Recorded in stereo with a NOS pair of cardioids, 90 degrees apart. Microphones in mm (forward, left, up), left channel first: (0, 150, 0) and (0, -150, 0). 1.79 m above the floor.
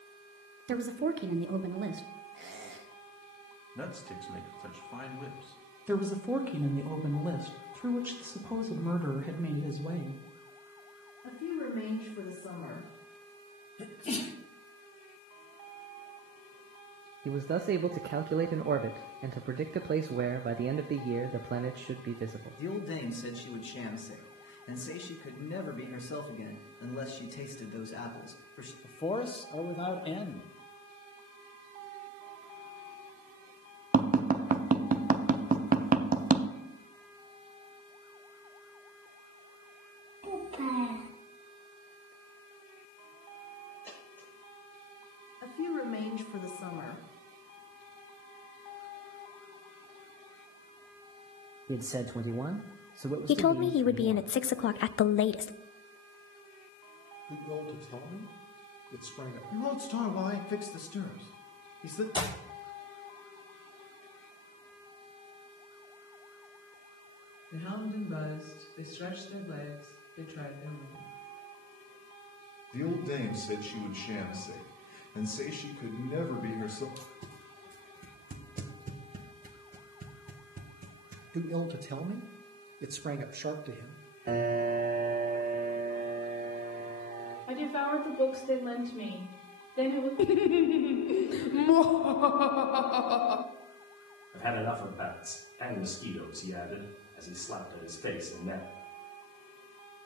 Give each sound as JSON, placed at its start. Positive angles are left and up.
{"t": 0.7, "sound": "a woman speaking", "azimuth_deg": -40, "distance_m": 1.4}
{"t": 2.3, "sound": "a squeak", "azimuth_deg": -45, "distance_m": 2.5}
{"t": 3.8, "sound": "a man speaking", "azimuth_deg": 0, "distance_m": 3.0}
{"t": 5.9, "sound": "a woman speaking", "azimuth_deg": -5, "distance_m": 2.5}
{"t": 11.2, "sound": "a woman speaking", "azimuth_deg": 65, "distance_m": 2.5}
{"t": 13.8, "sound": "a sneeze", "azimuth_deg": 25, "distance_m": 2.5}
{"t": 17.2, "sound": "a man speaking", "azimuth_deg": -35, "distance_m": 0.6}
{"t": 22.6, "sound": "a man speaking", "azimuth_deg": 45, "distance_m": 2.0}
{"t": 28.8, "sound": "a man speaking", "azimuth_deg": 20, "distance_m": 1.4}
{"t": 33.9, "sound": "tapping", "azimuth_deg": -30, "distance_m": 0.9}
{"t": 40.2, "sound": "a child speaking", "azimuth_deg": -25, "distance_m": 3.5}
{"t": 43.9, "sound": "a dropped coin", "azimuth_deg": 5, "distance_m": 6.5}
{"t": 45.4, "sound": "a woman speaking", "azimuth_deg": 65, "distance_m": 1.6}
{"t": 51.7, "sound": "a man speaking", "azimuth_deg": -10, "distance_m": 0.7}
{"t": 53.3, "sound": "a woman speaking", "azimuth_deg": 45, "distance_m": 0.6}
{"t": 57.3, "sound": "a man speaking", "azimuth_deg": 15, "distance_m": 2.5}
{"t": 59.5, "sound": "a man speaking", "azimuth_deg": 60, "distance_m": 2.0}
{"t": 62.1, "sound": "a clap", "azimuth_deg": 15, "distance_m": 5.5}
{"t": 67.5, "sound": "a woman speaking", "azimuth_deg": 45, "distance_m": 5.0}
{"t": 72.7, "sound": "a man speaking", "azimuth_deg": 30, "distance_m": 2.5}
{"t": 77.0, "sound": "tape being pulled", "azimuth_deg": -30, "distance_m": 1.6}
{"t": 81.3, "sound": "a man speaking", "azimuth_deg": -35, "distance_m": 1.2}
{"t": 84.3, "sound": "a piano", "azimuth_deg": -30, "distance_m": 1.2}
{"t": 87.5, "sound": "a woman speaking", "azimuth_deg": 25, "distance_m": 7.0}
{"t": 90.2, "sound": "laughter", "azimuth_deg": 65, "distance_m": 0.8}
{"t": 94.3, "sound": "a man speaking", "azimuth_deg": 15, "distance_m": 5.0}